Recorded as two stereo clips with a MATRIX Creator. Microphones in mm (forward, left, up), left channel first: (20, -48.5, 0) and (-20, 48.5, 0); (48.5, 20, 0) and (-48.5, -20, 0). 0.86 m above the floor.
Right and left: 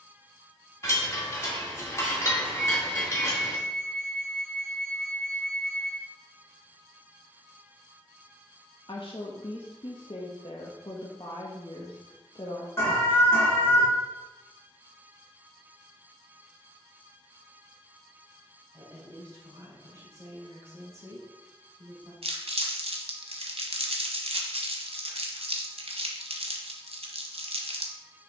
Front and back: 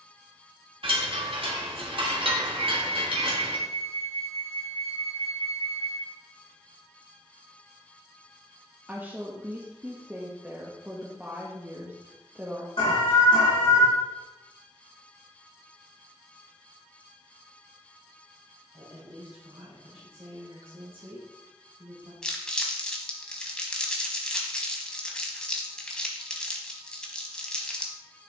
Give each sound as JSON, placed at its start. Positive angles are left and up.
{"t": 0.8, "sound": "a chime", "azimuth_deg": -130, "distance_m": 2.0}
{"t": 2.6, "sound": "a flute", "azimuth_deg": -150, "distance_m": 1.1}
{"t": 8.9, "sound": "a woman speaking", "azimuth_deg": -85, "distance_m": 1.0}
{"t": 12.8, "sound": "an alarm", "azimuth_deg": 0, "distance_m": 3.5}
{"t": 18.7, "sound": "a woman speaking", "azimuth_deg": 175, "distance_m": 3.5}
{"t": 22.2, "sound": "crumpling", "azimuth_deg": 105, "distance_m": 1.4}